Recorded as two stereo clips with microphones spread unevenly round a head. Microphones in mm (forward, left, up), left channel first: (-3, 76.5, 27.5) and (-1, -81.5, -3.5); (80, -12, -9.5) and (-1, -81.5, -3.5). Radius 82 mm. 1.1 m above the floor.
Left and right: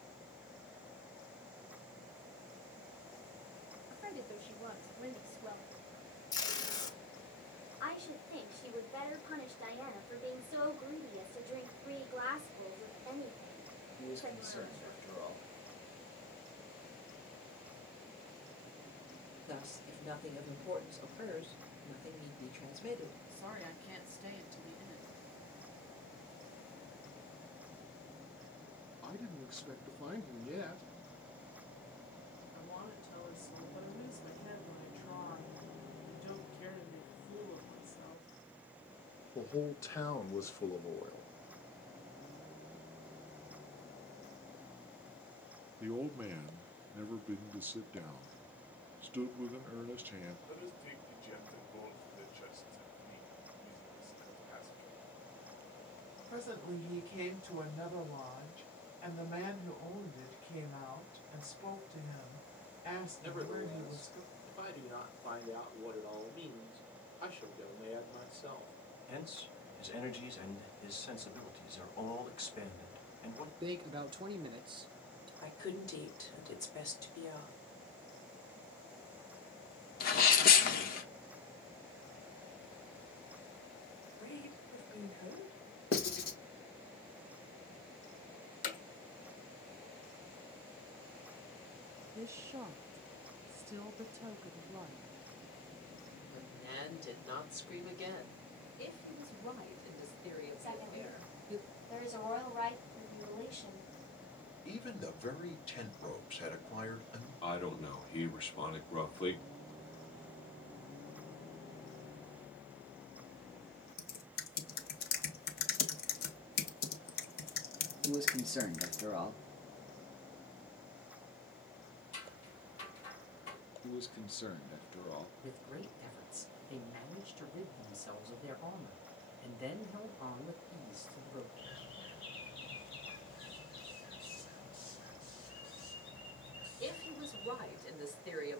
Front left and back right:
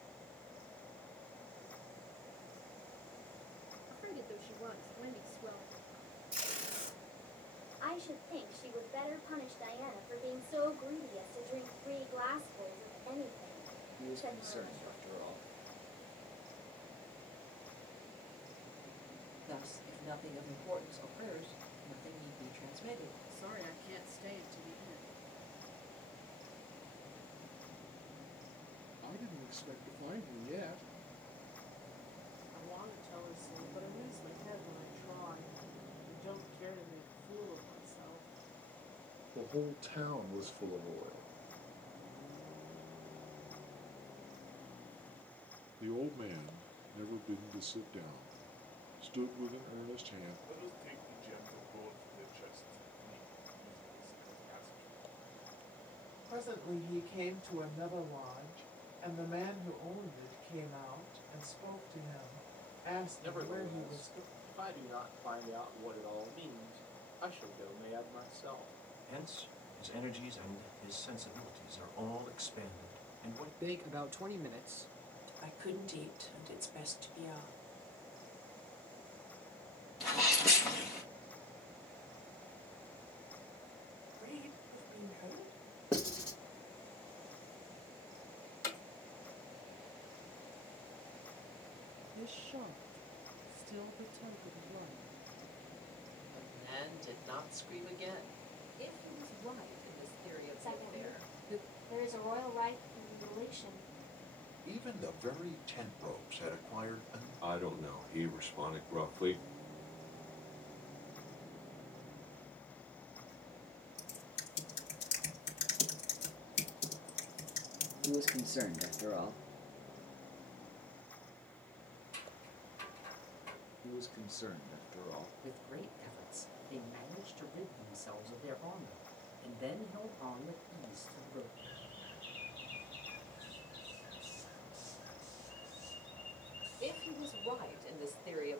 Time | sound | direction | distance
3.9 | a woman speaking | 175° left | 2 m
6.3 | tape being pulled | 160° left | 0.9 m
7.8 | a woman speaking | 150° left | 3 m
14.0 | a man speaking | 165° left | 2.0 m
19.5 | a woman speaking | 140° left | 3 m
23.3 | a woman speaking | 175° left | 2 m
29.0 | a man speaking | straight behind | 1.9 m
32.5 | a woman speaking | 135° left | 2.0 m
39.4 | a man speaking | 165° left | 0.8 m
45.8 | a man speaking | 155° right | 0.6 m
50.5 | a man speaking | 160° left | 4 m
56.3 | a woman speaking | 145° left | 3 m
63.2 | a man speaking | 165° left | 4 m
69.1 | a man speaking | 150° left | 4 m
73.6 | a man speaking | 80° right | 0.6 m
75.4 | a woman speaking | 160° left | 2.5 m
80.0 | a sneeze | 130° left | 1.0 m
84.2 | a woman speaking | 160° left | 2.5 m
85.9 | writing | 125° left | 1.1 m
88.6 | hammering | 115° left | 1.1 m
92.2 | a woman speaking | 155° right | 0.5 m
96.3 | a woman speaking | 145° left | 4 m
98.8 | a woman speaking | 160° left | 4.5 m
100.6 | a woman speaking | 165° left | 2.5 m
104.7 | a man speaking | 150° left | 1.9 m
107.4 | a man speaking | 150° left | 1.7 m
114.0 | typing on a keyboard | 75° left | 0.8 m
118.0 | a man speaking | straight behind | 1.7 m
122.1 | scissors | 145° left | 3.5 m
123.8 | a man speaking | 45° left | 0.6 m
125.4 | a man speaking | 145° left | 4 m
131.6 | a bird | 145° left | 2.5 m
136.8 | a woman speaking | 150° left | 4 m